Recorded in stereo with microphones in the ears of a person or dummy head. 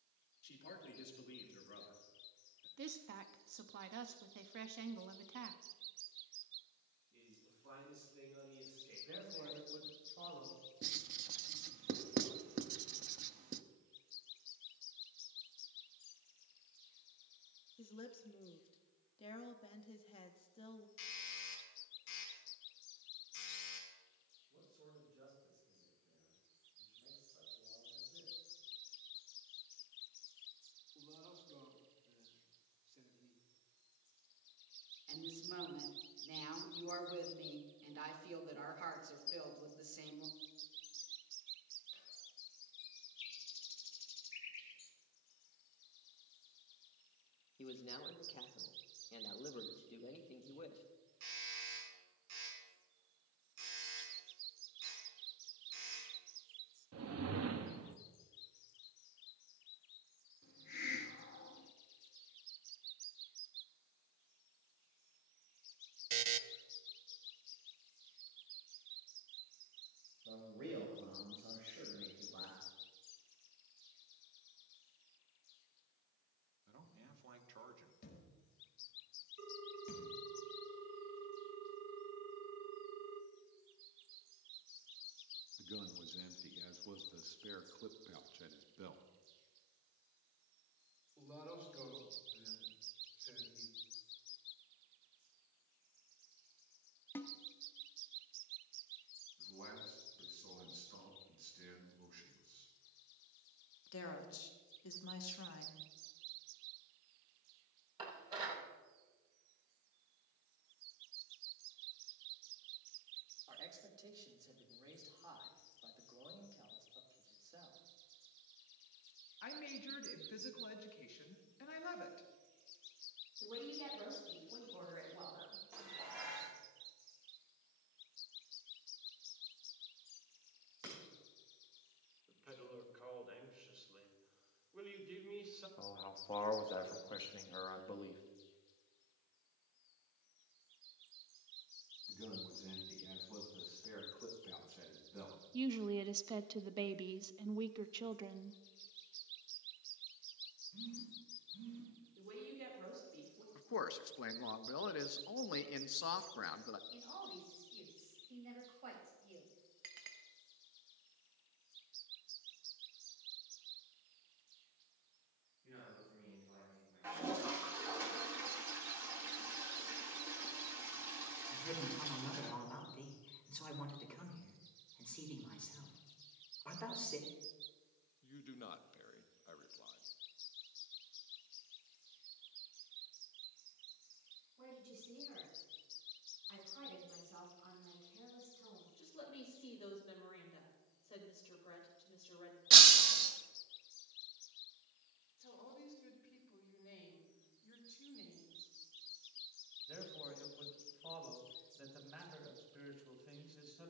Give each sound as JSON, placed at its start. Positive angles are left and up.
{"t": 0.4, "sound": "a man speaking", "side_deg": 60, "distance_m": 2.5}
{"t": 2.8, "sound": "a woman speaking", "side_deg": -60, "distance_m": 0.8}
{"t": 7.1, "sound": "a man speaking", "side_deg": -80, "distance_m": 6.5}
{"t": 9.1, "sound": "a man speaking", "side_deg": -65, "distance_m": 4.0}
{"t": 10.8, "sound": "writing", "side_deg": -45, "distance_m": 0.6}
{"t": 17.8, "sound": "a woman speaking", "side_deg": 30, "distance_m": 0.7}
{"t": 21.0, "sound": "a doorbell", "side_deg": 85, "distance_m": 3.5}
{"t": 24.5, "sound": "a man speaking", "side_deg": -75, "distance_m": 6.5}
{"t": 30.9, "sound": "a man speaking", "side_deg": -35, "distance_m": 2.5}
{"t": 35.1, "sound": "a woman speaking", "side_deg": -65, "distance_m": 2.0}
{"t": 39.3, "sound": "a squeak", "side_deg": 55, "distance_m": 1.0}
{"t": 43.2, "sound": "a bird", "side_deg": 30, "distance_m": 1.4}
{"t": 47.6, "sound": "a man speaking", "side_deg": 35, "distance_m": 1.2}
{"t": 51.2, "sound": "a doorbell", "side_deg": -80, "distance_m": 6.0}
{"t": 56.9, "sound": "a whoosh", "side_deg": -85, "distance_m": 0.8}
{"t": 60.4, "sound": "a hiss", "side_deg": 55, "distance_m": 0.8}
{"t": 66.1, "sound": "a buzzer", "side_deg": -40, "distance_m": 0.6}
{"t": 70.2, "sound": "a man speaking", "side_deg": -70, "distance_m": 2.5}
{"t": 76.7, "sound": "a man speaking", "side_deg": -65, "distance_m": 1.6}
{"t": 78.0, "sound": "a thud", "side_deg": 50, "distance_m": 1.7}
{"t": 79.4, "sound": "a ringtone", "side_deg": -65, "distance_m": 1.5}
{"t": 85.6, "sound": "a man speaking", "side_deg": -65, "distance_m": 0.7}
{"t": 91.2, "sound": "a man speaking", "side_deg": -10, "distance_m": 4.5}
{"t": 97.2, "sound": "a snare drum", "side_deg": 15, "distance_m": 0.9}
{"t": 99.4, "sound": "a man speaking", "side_deg": -65, "distance_m": 6.5}
{"t": 103.9, "sound": "a woman speaking", "side_deg": 80, "distance_m": 1.5}
{"t": 108.0, "sound": "dishes clattering", "side_deg": -30, "distance_m": 6.0}
{"t": 113.5, "sound": "a man speaking", "side_deg": -25, "distance_m": 2.5}
{"t": 119.4, "sound": "a woman speaking", "side_deg": 60, "distance_m": 1.6}
{"t": 123.4, "sound": "a woman speaking", "side_deg": -30, "distance_m": 5.0}
{"t": 125.7, "sound": "dishes clattering", "side_deg": -10, "distance_m": 6.0}
{"t": 130.8, "sound": "breaking glass", "side_deg": -20, "distance_m": 5.0}
{"t": 132.3, "sound": "a man speaking", "side_deg": -5, "distance_m": 3.5}
{"t": 135.8, "sound": "a man speaking", "side_deg": 30, "distance_m": 1.1}
{"t": 142.1, "sound": "a man speaking", "side_deg": -15, "distance_m": 5.5}
{"t": 145.5, "sound": "a woman speaking", "side_deg": -25, "distance_m": 0.5}
{"t": 150.7, "sound": "a phone buzzing", "side_deg": -50, "distance_m": 4.5}
{"t": 152.2, "sound": "a woman speaking", "side_deg": -60, "distance_m": 2.5}
{"t": 153.6, "sound": "a man speaking", "side_deg": 75, "distance_m": 0.7}
{"t": 156.9, "sound": "a woman speaking", "side_deg": -45, "distance_m": 3.5}
{"t": 159.8, "sound": "a clink", "side_deg": -50, "distance_m": 1.2}
{"t": 165.6, "sound": "a man speaking", "side_deg": -55, "distance_m": 5.0}
{"t": 167.0, "sound": "a toilet flushing", "side_deg": -15, "distance_m": 2.5}
{"t": 171.5, "sound": "a man speaking", "side_deg": 5, "distance_m": 3.0}
{"t": 178.2, "sound": "a man speaking", "side_deg": 45, "distance_m": 0.7}
{"t": 184.6, "sound": "a woman speaking", "side_deg": -65, "distance_m": 6.0}
{"t": 189.0, "sound": "a woman speaking", "side_deg": 35, "distance_m": 3.0}
{"t": 192.7, "sound": "breaking glass", "side_deg": -30, "distance_m": 1.3}
{"t": 195.4, "sound": "a woman speaking", "side_deg": 60, "distance_m": 3.5}
{"t": 199.9, "sound": "a man speaking", "side_deg": -5, "distance_m": 5.0}